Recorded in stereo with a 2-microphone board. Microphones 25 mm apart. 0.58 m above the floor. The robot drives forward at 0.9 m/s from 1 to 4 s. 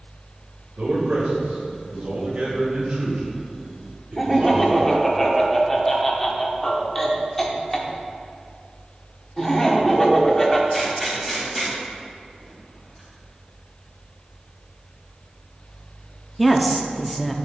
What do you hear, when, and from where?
0.8 s a man speaking: 70° right (ahead or behind), 2.0 m; by 4.8 s 35° right (ahead or behind), 3 m
4.2 s laughter: 15° left (ahead or behind), 1.2 m
10.7 s a gunshot: 5° left (ahead or behind), 3 m
16.4 s a woman speaking: 5° left (ahead or behind), 0.6 m